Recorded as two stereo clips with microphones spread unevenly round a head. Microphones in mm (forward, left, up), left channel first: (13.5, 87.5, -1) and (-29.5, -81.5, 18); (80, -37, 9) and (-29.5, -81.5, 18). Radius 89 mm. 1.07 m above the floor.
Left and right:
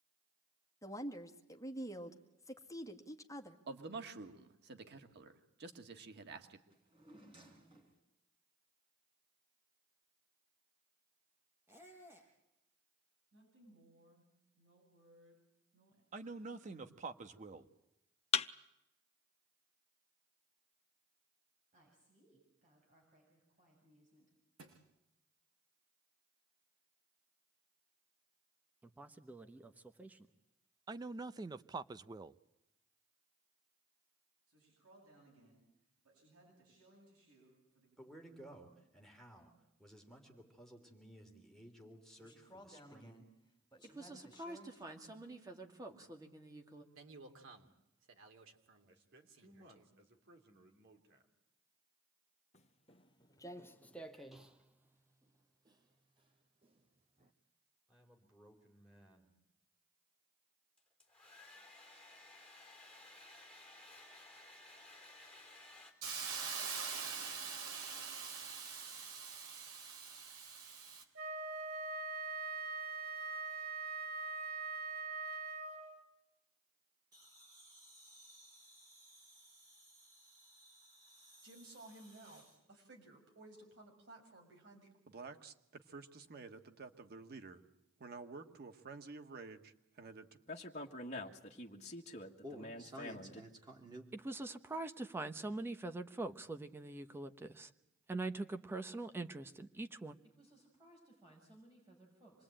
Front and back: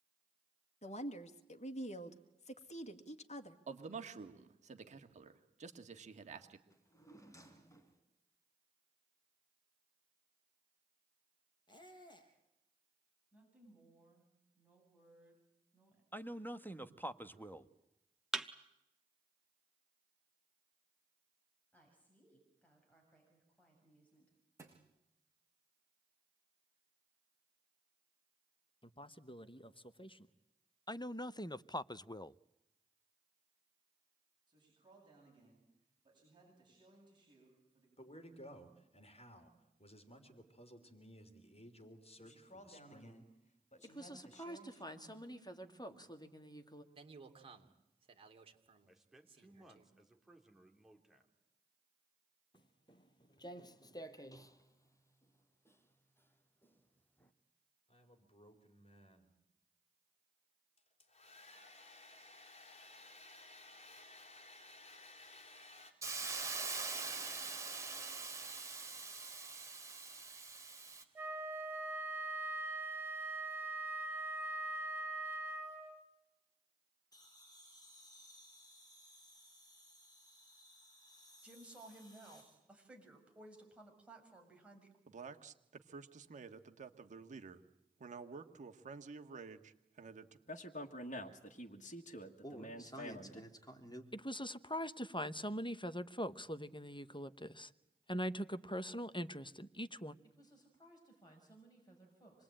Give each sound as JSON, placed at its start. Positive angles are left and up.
{"t": 0.8, "sound": "a woman speaking", "azimuth_deg": 5, "distance_m": 1.9}
{"t": 3.7, "sound": "a man speaking", "azimuth_deg": -135, "distance_m": 2.0}
{"t": 6.7, "sound": "a drawer", "azimuth_deg": -40, "distance_m": 4.0}
{"t": 11.7, "sound": "a squeak", "azimuth_deg": -30, "distance_m": 4.0}
{"t": 13.3, "sound": "a woman speaking", "azimuth_deg": -80, "distance_m": 9.5}
{"t": 16.1, "sound": "a man speaking", "azimuth_deg": -50, "distance_m": 1.4}
{"t": 18.3, "sound": "a thud", "azimuth_deg": 125, "distance_m": 0.6}
{"t": 21.7, "sound": "a woman speaking", "azimuth_deg": -55, "distance_m": 6.5}
{"t": 24.6, "sound": "a thud", "azimuth_deg": -90, "distance_m": 5.5}
{"t": 28.8, "sound": "a man speaking", "azimuth_deg": -20, "distance_m": 1.1}
{"t": 30.9, "sound": "a man speaking", "azimuth_deg": -35, "distance_m": 0.6}
{"t": 34.5, "sound": "a man speaking", "azimuth_deg": -105, "distance_m": 9.5}
{"t": 38.0, "sound": "a man speaking", "azimuth_deg": -10, "distance_m": 3.0}
{"t": 42.1, "sound": "a man speaking", "azimuth_deg": -5, "distance_m": 4.0}
{"t": 43.8, "sound": "a woman speaking", "azimuth_deg": -30, "distance_m": 2.5}
{"t": 46.9, "sound": "a man speaking", "azimuth_deg": -115, "distance_m": 3.0}
{"t": 48.9, "sound": "a man speaking", "azimuth_deg": -70, "distance_m": 3.5}
{"t": 52.5, "sound": "footsteps", "azimuth_deg": 50, "distance_m": 1.2}
{"t": 57.9, "sound": "a man speaking", "azimuth_deg": -15, "distance_m": 5.0}
{"t": 60.8, "sound": "a hair dryer", "azimuth_deg": -10, "distance_m": 3.5}
{"t": 66.0, "sound": "a hiss", "azimuth_deg": -95, "distance_m": 3.5}
{"t": 71.2, "sound": "a flute", "azimuth_deg": -85, "distance_m": 6.5}
{"t": 77.1, "sound": "laughter", "azimuth_deg": -35, "distance_m": 4.0}
{"t": 81.4, "sound": "a woman speaking", "azimuth_deg": -75, "distance_m": 6.5}
{"t": 85.1, "sound": "a man speaking", "azimuth_deg": -140, "distance_m": 1.7}
{"t": 90.5, "sound": "a man speaking", "azimuth_deg": 25, "distance_m": 1.6}
{"t": 92.4, "sound": "a man speaking", "azimuth_deg": -35, "distance_m": 3.5}
{"t": 94.1, "sound": "a woman speaking", "azimuth_deg": -25, "distance_m": 1.0}
{"t": 100.2, "sound": "a woman speaking", "azimuth_deg": -35, "distance_m": 5.5}